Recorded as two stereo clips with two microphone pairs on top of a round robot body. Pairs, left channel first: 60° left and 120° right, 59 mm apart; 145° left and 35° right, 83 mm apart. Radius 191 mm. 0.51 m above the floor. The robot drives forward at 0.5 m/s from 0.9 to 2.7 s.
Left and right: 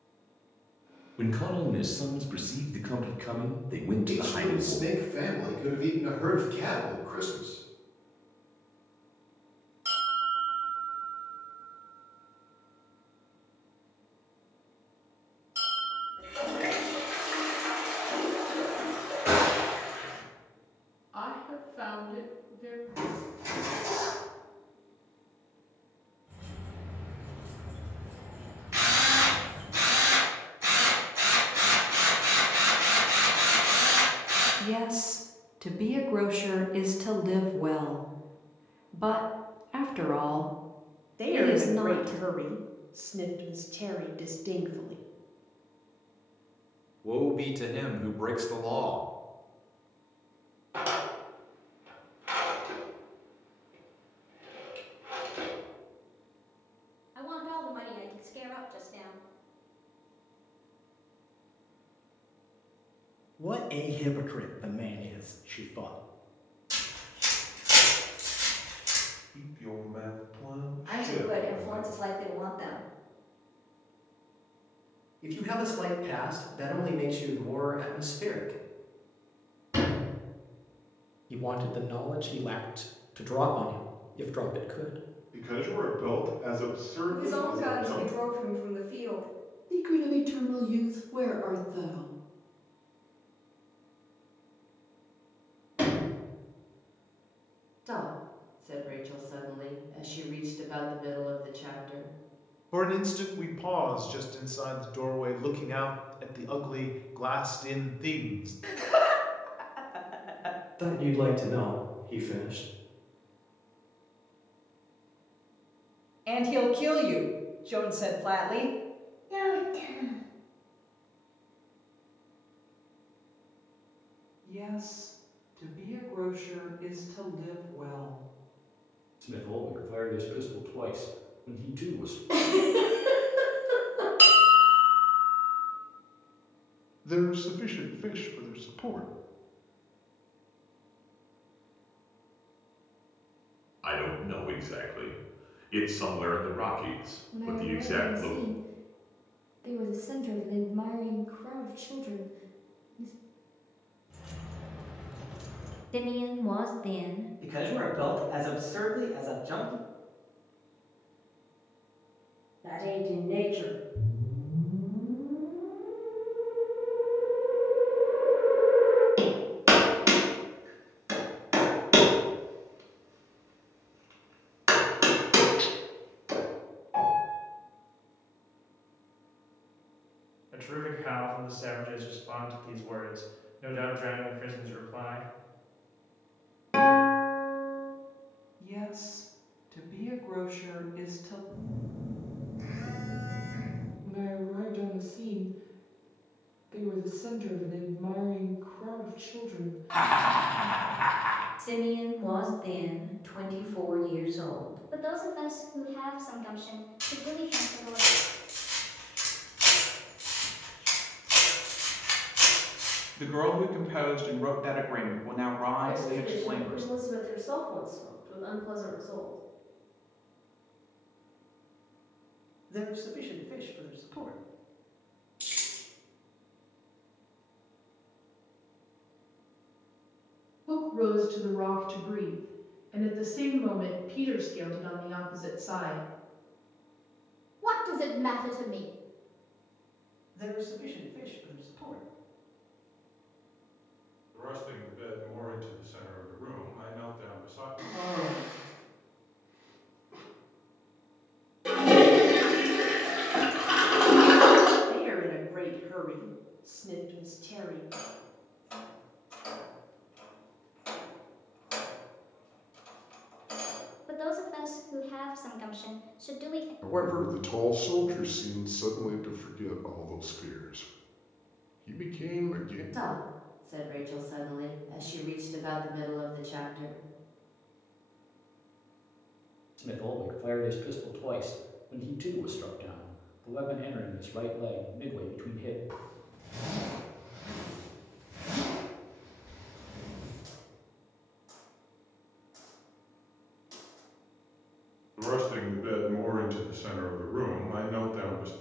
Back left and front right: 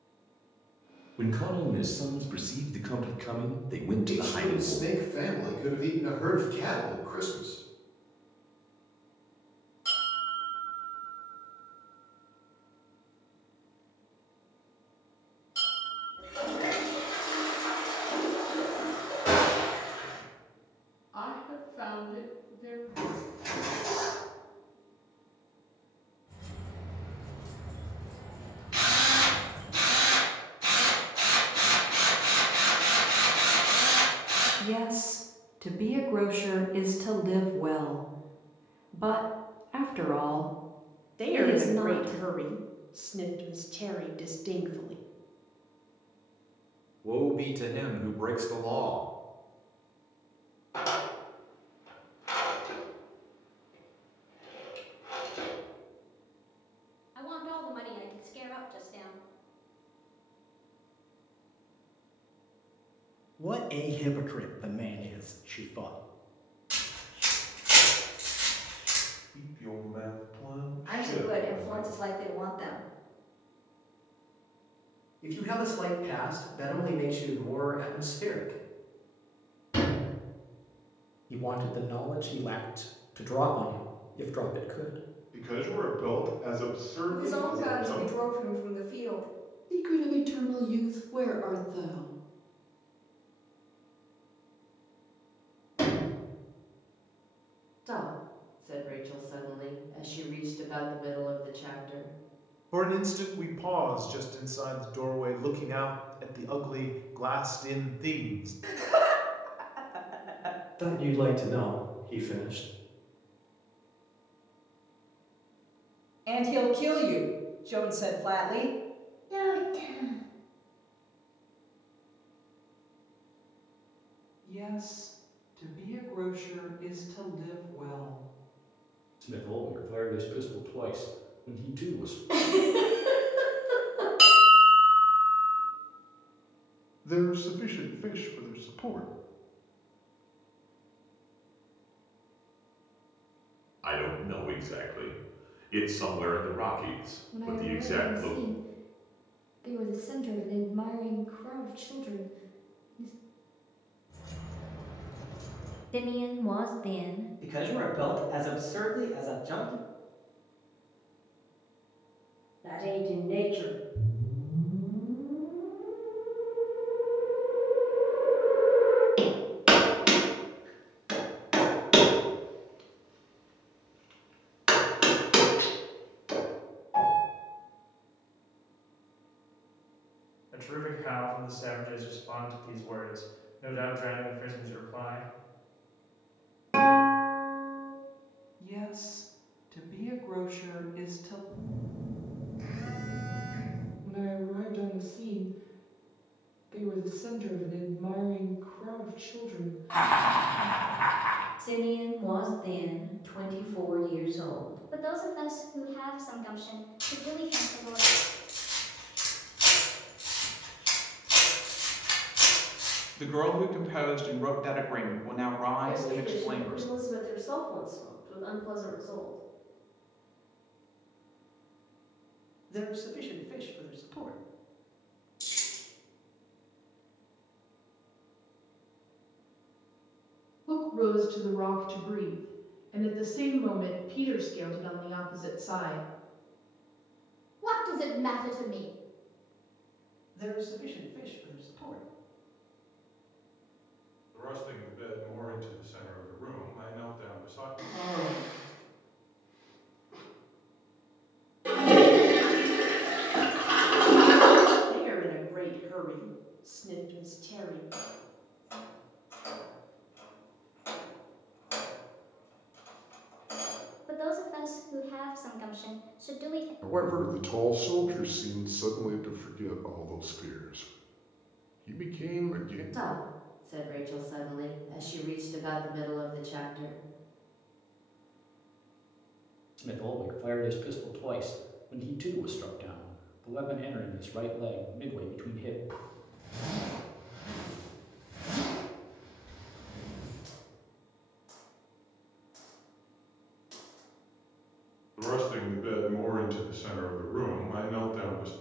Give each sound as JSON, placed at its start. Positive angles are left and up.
{"t": 1.2, "sound": "a man speaking", "azimuth_deg": -25, "distance_m": 0.9}
{"t": 4.0, "sound": "a man speaking", "azimuth_deg": -170, "distance_m": 1.6}
{"t": 9.8, "sound": "a bell", "azimuth_deg": -160, "distance_m": 1.0}
{"t": 16.2, "sound": "a toilet flushing", "azimuth_deg": 160, "distance_m": 1.0}
{"t": 19.2, "sound": "a gunshot", "azimuth_deg": -155, "distance_m": 1.9}
{"t": 21.1, "sound": "a woman speaking", "azimuth_deg": 150, "distance_m": 1.5}
{"t": 22.9, "sound": "crushing", "azimuth_deg": -135, "distance_m": 2.0}
{"t": 26.3, "sound": "keys jangling", "azimuth_deg": 180, "distance_m": 1.1}
{"t": 28.7, "sound": "a drill", "azimuth_deg": -85, "distance_m": 1.2}
{"t": 34.6, "sound": "a woman speaking", "azimuth_deg": -85, "distance_m": 0.7}
{"t": 41.2, "sound": "a woman speaking", "azimuth_deg": -120, "distance_m": 0.7}
{"t": 47.0, "sound": "a man speaking", "azimuth_deg": -45, "distance_m": 0.6}
{"t": 50.7, "sound": "a drawer", "azimuth_deg": -170, "distance_m": 0.9}
{"t": 57.1, "sound": "a woman speaking", "azimuth_deg": -150, "distance_m": 1.0}
{"t": 63.4, "sound": "a man speaking", "azimuth_deg": 100, "distance_m": 0.6}
{"t": 66.7, "sound": "a camera shutter", "azimuth_deg": -110, "distance_m": 1.2}
{"t": 69.3, "sound": "a man speaking", "azimuth_deg": 160, "distance_m": 1.1}
{"t": 70.8, "sound": "a woman speaking", "azimuth_deg": -120, "distance_m": 1.5}
{"t": 75.2, "sound": "a man speaking", "azimuth_deg": 180, "distance_m": 1.1}
{"t": 79.7, "sound": "a sliding door", "azimuth_deg": -155, "distance_m": 2.0}
{"t": 81.3, "sound": "a man speaking", "azimuth_deg": 130, "distance_m": 0.7}
{"t": 85.3, "sound": "a man speaking", "azimuth_deg": -140, "distance_m": 1.3}
{"t": 87.1, "sound": "a woman speaking", "azimuth_deg": -170, "distance_m": 1.4}
{"t": 89.7, "sound": "a woman speaking", "azimuth_deg": -135, "distance_m": 1.1}
{"t": 95.8, "sound": "a sliding door", "azimuth_deg": -175, "distance_m": 1.8}
{"t": 97.9, "sound": "a woman speaking", "azimuth_deg": -95, "distance_m": 1.0}
{"t": 102.7, "sound": "a man speaking", "azimuth_deg": -5, "distance_m": 0.7}
{"t": 108.6, "sound": "laughter", "azimuth_deg": -10, "distance_m": 0.8}
{"t": 110.8, "sound": "a man speaking", "azimuth_deg": -115, "distance_m": 1.3}
{"t": 116.3, "sound": "a woman speaking", "azimuth_deg": -65, "distance_m": 0.8}
{"t": 119.3, "sound": "a child speaking", "azimuth_deg": -80, "distance_m": 1.1}
{"t": 124.5, "sound": "a woman speaking", "azimuth_deg": -155, "distance_m": 1.6}
{"t": 129.2, "sound": "a man speaking", "azimuth_deg": -85, "distance_m": 1.3}
{"t": 132.3, "sound": "a giggle", "azimuth_deg": -90, "distance_m": 0.8}
{"t": 134.2, "sound": "a bell", "azimuth_deg": 45, "distance_m": 1.3}
{"t": 137.1, "sound": "a man speaking", "azimuth_deg": 130, "distance_m": 0.7}
{"t": 143.8, "sound": "a man speaking", "azimuth_deg": -55, "distance_m": 1.2}
{"t": 147.3, "sound": "a woman speaking", "azimuth_deg": -115, "distance_m": 1.0}
{"t": 154.1, "sound": "keys jangling", "azimuth_deg": 165, "distance_m": 0.7}
{"t": 155.9, "sound": "a woman speaking", "azimuth_deg": 110, "distance_m": 0.7}
{"t": 157.4, "sound": "a man speaking", "azimuth_deg": -80, "distance_m": 1.5}
{"t": 162.6, "sound": "a woman speaking", "azimuth_deg": -110, "distance_m": 1.0}
{"t": 163.9, "sound": "a whoosh", "azimuth_deg": -165, "distance_m": 1.8}
{"t": 169.2, "sound": "hammering", "azimuth_deg": -120, "distance_m": 0.8}
{"t": 175.6, "sound": "dishes clattering", "azimuth_deg": 120, "distance_m": 0.5}
{"t": 176.9, "sound": "a piano", "azimuth_deg": 175, "distance_m": 1.4}
{"t": 180.5, "sound": "a man speaking", "azimuth_deg": 180, "distance_m": 1.0}
{"t": 186.7, "sound": "a guitar", "azimuth_deg": 0, "distance_m": 0.8}
{"t": 188.6, "sound": "a woman speaking", "azimuth_deg": 100, "distance_m": 0.8}
{"t": 191.5, "sound": "a phone buzzing", "azimuth_deg": -125, "distance_m": 1.0}
{"t": 194.0, "sound": "a woman speaking", "azimuth_deg": -110, "distance_m": 1.3}
{"t": 199.9, "sound": "laughter", "azimuth_deg": 120, "distance_m": 1.0}
{"t": 201.6, "sound": "a woman speaking", "azimuth_deg": 155, "distance_m": 1.7}
{"t": 204.9, "sound": "a woman speaking", "azimuth_deg": 180, "distance_m": 1.7}
{"t": 207.0, "sound": "a camera shutter", "azimuth_deg": 135, "distance_m": 0.7}
{"t": 213.2, "sound": "a woman speaking", "azimuth_deg": -135, "distance_m": 0.8}
{"t": 215.8, "sound": "a woman speaking", "azimuth_deg": -145, "distance_m": 1.8}
{"t": 222.7, "sound": "a man speaking", "azimuth_deg": -135, "distance_m": 0.9}
{"t": 225.4, "sound": "keys jangling", "azimuth_deg": 180, "distance_m": 0.6}
{"t": 230.7, "sound": "a woman speaking", "azimuth_deg": 165, "distance_m": 1.4}
{"t": 237.6, "sound": "a woman speaking", "azimuth_deg": -140, "distance_m": 1.5}
{"t": 240.3, "sound": "a man speaking", "azimuth_deg": -95, "distance_m": 1.6}
{"t": 244.3, "sound": "a man speaking", "azimuth_deg": -165, "distance_m": 1.5}
{"t": 247.8, "sound": "a cough", "azimuth_deg": -155, "distance_m": 1.1}
{"t": 251.7, "sound": "a toilet flushing", "azimuth_deg": -80, "distance_m": 1.1}
{"t": 254.9, "sound": "a woman speaking", "azimuth_deg": -80, "distance_m": 1.1}
{"t": 257.9, "sound": "a rattle", "azimuth_deg": 125, "distance_m": 0.8}
{"t": 264.1, "sound": "a woman speaking", "azimuth_deg": -5, "distance_m": 0.7}
{"t": 266.8, "sound": "a man speaking", "azimuth_deg": 20, "distance_m": 0.6}
{"t": 272.9, "sound": "a woman speaking", "azimuth_deg": -90, "distance_m": 1.4}
{"t": 279.8, "sound": "a man speaking", "azimuth_deg": 70, "distance_m": 0.8}
{"t": 285.9, "sound": "a zipper", "azimuth_deg": -155, "distance_m": 1.9}
{"t": 289.4, "sound": "a dropped coin", "azimuth_deg": -125, "distance_m": 0.8}
{"t": 295.2, "sound": "a man speaking", "azimuth_deg": -150, "distance_m": 0.9}